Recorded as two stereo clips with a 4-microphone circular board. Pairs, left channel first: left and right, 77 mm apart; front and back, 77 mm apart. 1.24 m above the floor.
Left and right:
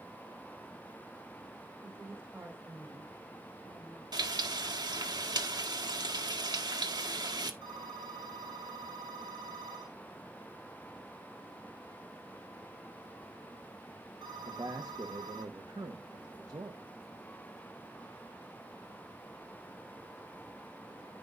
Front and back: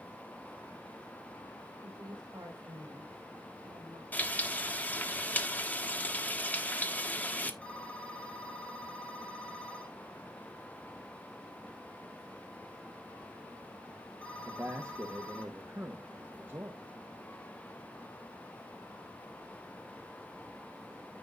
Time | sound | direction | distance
1.8 | a woman speaking | 150° right | 4.5 m
4.1 | frying | 70° right | 1.4 m
7.6 | a phone ringing | 75° right | 3 m
14.4 | a man speaking | 125° right | 1.1 m